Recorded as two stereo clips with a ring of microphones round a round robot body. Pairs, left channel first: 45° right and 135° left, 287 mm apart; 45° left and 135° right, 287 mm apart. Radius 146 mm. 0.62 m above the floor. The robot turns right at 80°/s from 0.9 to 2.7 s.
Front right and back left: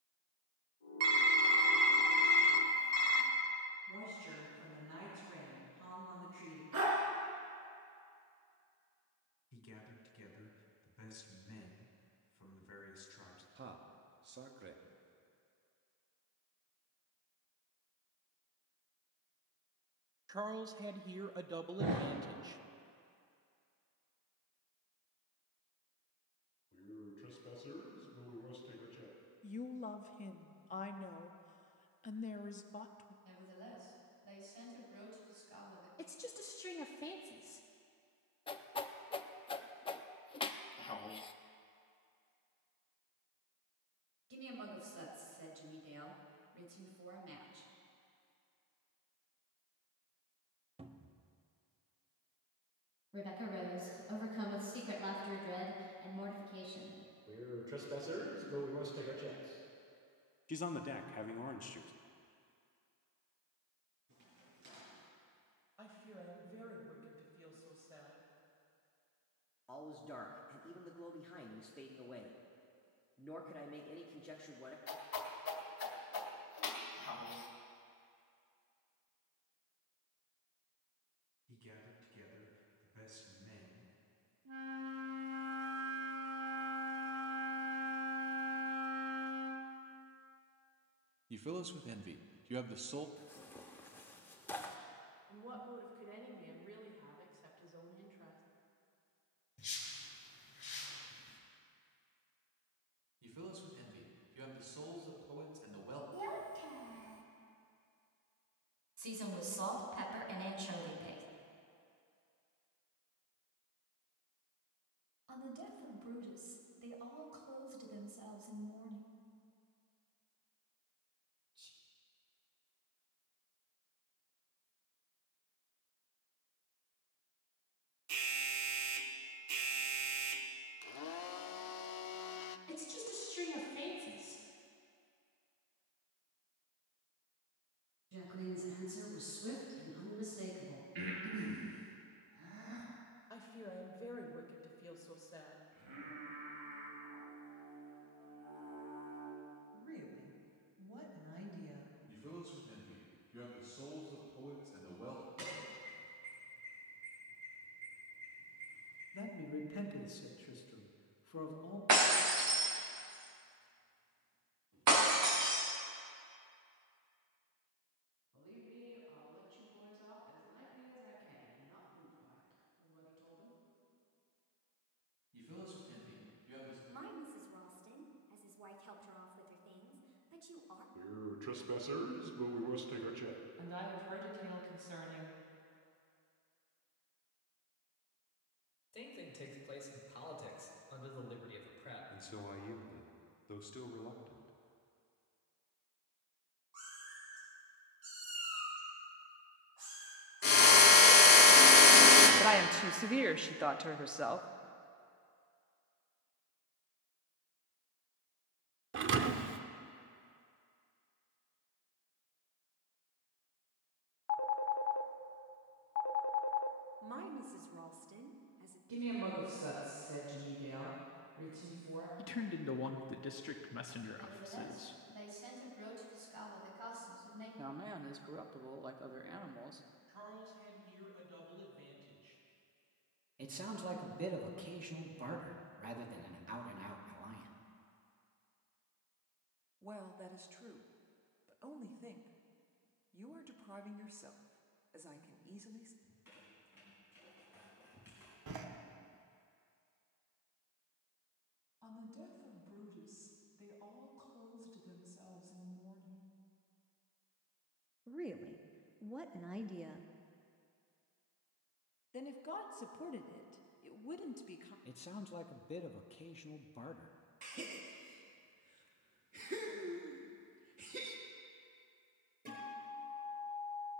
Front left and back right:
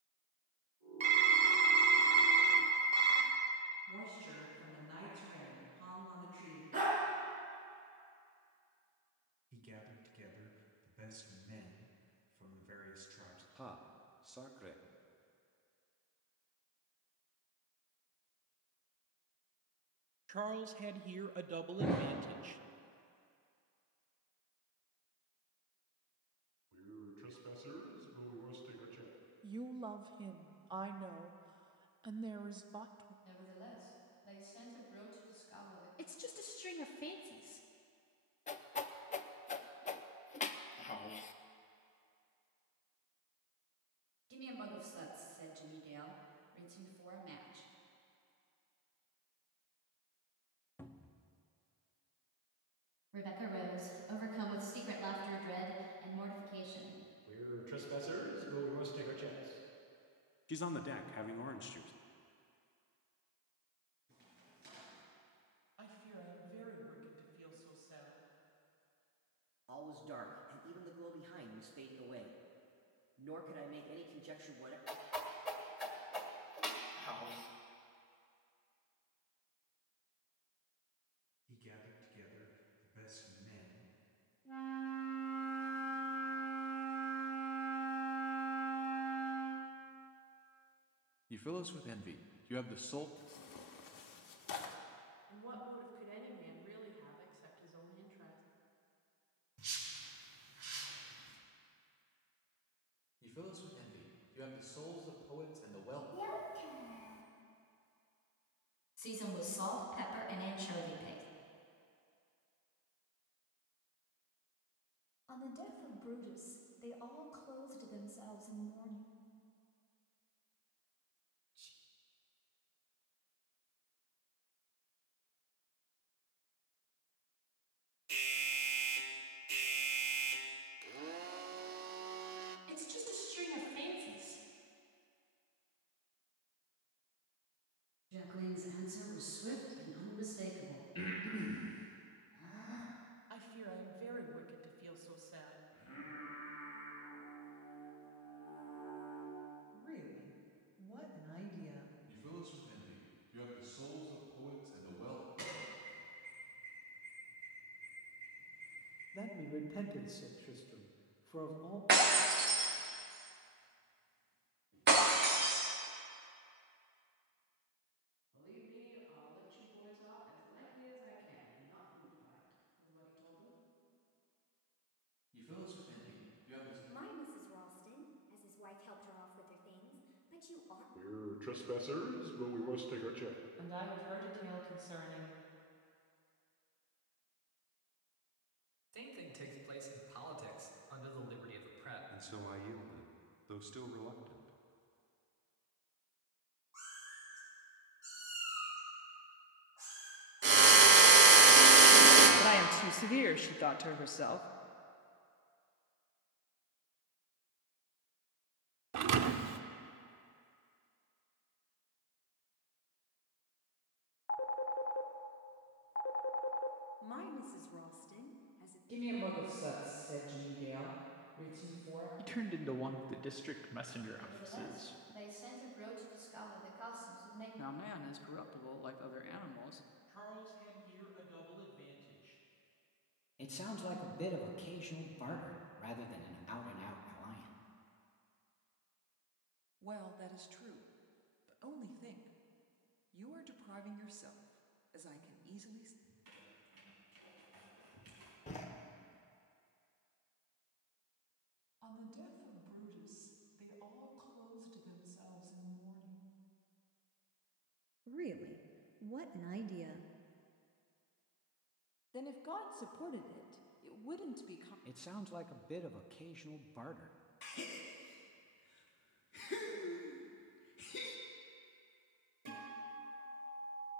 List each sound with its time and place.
1.0 s typing on a keyboard: 160° left, 1.7 m; by 3.3 s 65° right, 1.7 m
3.9 s a woman speaking: 175° left, 6 m
6.7 s a dog barking: 160° left, 4 m
9.5 s a man speaking: 75° right, 2 m
13.6 s a man speaking: 135° left, 0.9 m
20.3 s a man speaking: 160° right, 0.6 m
21.8 s a thud: 135° left, 2.5 m
26.7 s a man speaking: 115° right, 3 m
29.4 s a woman speaking: 75° right, 0.7 m
33.2 s a woman speaking: 115° left, 5 m
36.0 s a woman speaking: 25° left, 0.9 m
38.5 s a whoosh: 10° left, 0.5 m
44.3 s a woman speaking: straight behind, 3 m
50.8 s a cupboard door: 115° left, 0.7 m
53.1 s a woman speaking: 155° right, 4.5 m
57.3 s a man speaking: 150° right, 2.5 m
60.5 s a man speaking: 10° left, 0.8 m
64.1 s a crack: 165° left, 6 m
65.8 s a woman speaking: 145° right, 3.5 m
69.7 s a man speaking: 130° right, 1.2 m
74.9 s a whoosh: 45° right, 1.9 m
81.5 s a man speaking: 160° left, 5.5 m
84.5 s a flute: 130° left, 1.4 m
91.3 s a man speaking: 120° left, 0.6 m
93.2 s tearing paper: 40° left, 1.1 m
95.3 s a woman speaking: 165° right, 3 m
99.6 s a whoosh: 110° right, 3 m
103.2 s a man speaking: 125° left, 2 m
106.1 s a child speaking: 115° left, 3 m
109.0 s a woman speaking: 95° left, 2.5 m
115.3 s a woman speaking: 125° left, 2.5 m
121.5 s whispering: 150° right, 2.0 m
128.1 s an alarm: 170° left, 1.2 m
130.8 s a blender: 75° right, 0.6 m
132.7 s a woman speaking: 125° right, 5 m
138.1 s a woman speaking: straight behind, 3 m
140.9 s breathing: 120° left, 4 m
143.3 s a woman speaking: 125° right, 2 m
145.7 s singing: 115° left, 3.5 m
149.7 s a woman speaking: 140° left, 3.5 m
152.1 s a man speaking: 145° right, 3.5 m
155.4 s an alarm: 165° left, 5.5 m
159.1 s a man speaking: 30° right, 1.6 m
161.9 s breaking glass: 170° left, 3.5 m
168.3 s a woman speaking: 170° left, 5.5 m
175.3 s a man speaking: 140° left, 4.5 m
176.9 s a woman speaking: 105° left, 1.6 m
180.9 s a man speaking: 140° left, 1.7 m
183.6 s a woman speaking: 150° left, 3.5 m
188.9 s a man speaking: 115° right, 3 m
192.1 s a man speaking: 100° right, 1.4 m
196.7 s a cat meowing: 145° left, 6 m
200.4 s a drill: 95° right, 1.7 m
202.4 s a woman speaking: 50° left, 0.6 m
208.9 s a thud: 175° right, 0.6 m
214.3 s a phone ringing: 5° right, 0.8 m
217.0 s a woman speaking: 90° left, 1.3 m
218.9 s a woman speaking: 160° left, 2 m
222.2 s a man speaking: 40° right, 0.7 m
224.2 s a woman speaking: 140° left, 4 m
227.6 s a man speaking: 60° left, 0.9 m
230.1 s a man speaking: 130° left, 4.5 m
233.4 s a man speaking: 95° left, 1.4 m
239.8 s a woman speaking: 145° right, 1.1 m
246.0 s a squeak: 145° right, 4 m
248.5 s a door slam: 110° left, 1.2 m
251.8 s a woman speaking: 145° right, 3.5 m
258.1 s a woman speaking: 140° right, 0.6 m
262.1 s a woman speaking: 15° right, 0.9 m
264.9 s a man speaking: 40° right, 0.5 m
267.4 s a gasp: 80° left, 1.6 m
272.4 s a guitar: 165° right, 5.5 m